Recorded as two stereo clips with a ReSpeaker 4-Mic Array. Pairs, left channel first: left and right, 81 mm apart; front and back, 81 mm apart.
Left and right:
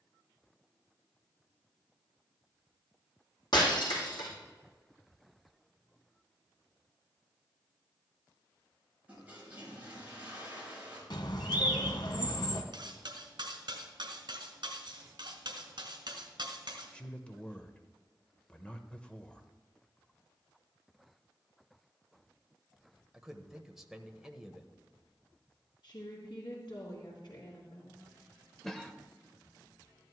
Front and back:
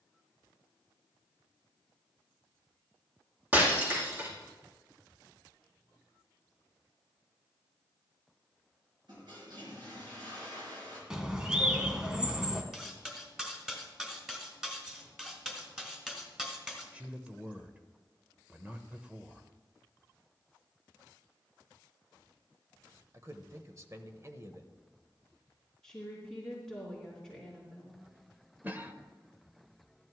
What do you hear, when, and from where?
3.5 s breaking glass: 115° left, 3.5 m
9.1 s a toilet flushing: 160° right, 4.5 m
11.1 s a bird: 100° left, 1.4 m
12.7 s cutlery clinking: 95° right, 1.8 m
16.9 s a man speaking: 140° left, 0.9 m
23.1 s a man speaking: 170° right, 1.0 m
25.8 s a woman speaking: 90° left, 3 m
28.6 s a cough: 170° left, 0.9 m